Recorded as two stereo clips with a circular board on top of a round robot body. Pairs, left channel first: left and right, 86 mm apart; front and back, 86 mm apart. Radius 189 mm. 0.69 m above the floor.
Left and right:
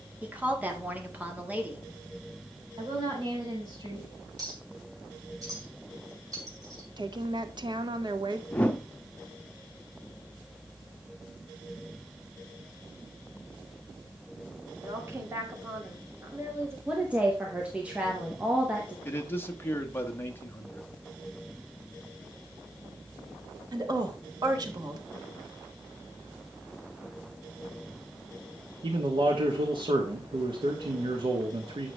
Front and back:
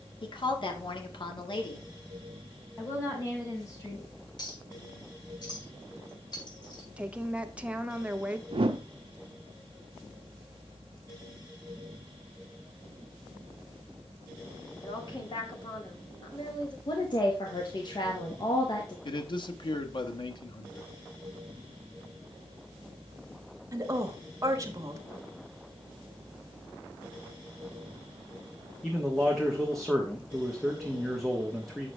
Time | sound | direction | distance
0.2 | a woman speaking | 20° right | 1.7 m
2.8 | a woman speaking | 50° right | 4 m
4.4 | a clink | 40° right | 3 m
7.0 | a woman speaking | 105° right | 1.1 m
8.5 | a whoosh | 165° left | 0.6 m
14.8 | a woman speaking | 30° right | 2 m
16.9 | a woman speaking | 15° right | 1.5 m
19.1 | a man speaking | 25° left | 1.2 m
23.7 | a woman speaking | 125° right | 1.5 m
28.8 | a man speaking | 90° right | 1.4 m